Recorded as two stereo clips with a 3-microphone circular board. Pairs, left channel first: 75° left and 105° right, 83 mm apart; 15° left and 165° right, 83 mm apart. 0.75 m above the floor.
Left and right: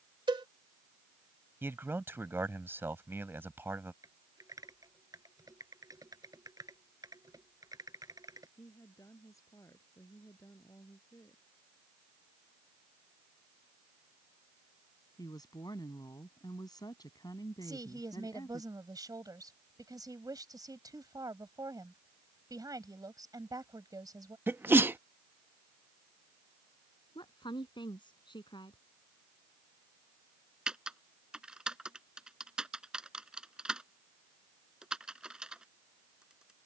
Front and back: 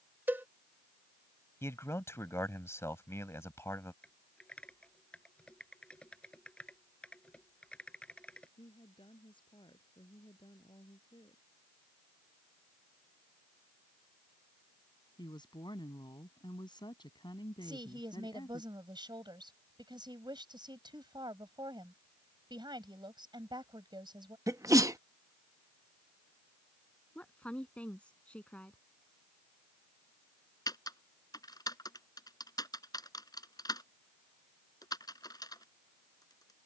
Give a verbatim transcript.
He had grown to regard himself merely as a part of a He had done his part, for he had done all he could. He was born in Lowell, and was such a cunning baby. See, he has made a bosom of his shoulders, because he wished to see too far before him. Behind he looks, and backward goes his way. What funny things, she cried.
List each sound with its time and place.
0.3 s a cowbell: 100° right
1.6 s a man speaking: 40° right
4.0 s typing on a keyboard: 60° right
8.6 s a woman speaking: 25° left
15.2 s a woman speaking: 40° left
17.6 s a woman speaking: 145° right
24.5 s a sneeze: 150° right
27.1 s a woman speaking: 90° left
30.7 s typing on a keyboard: 25° right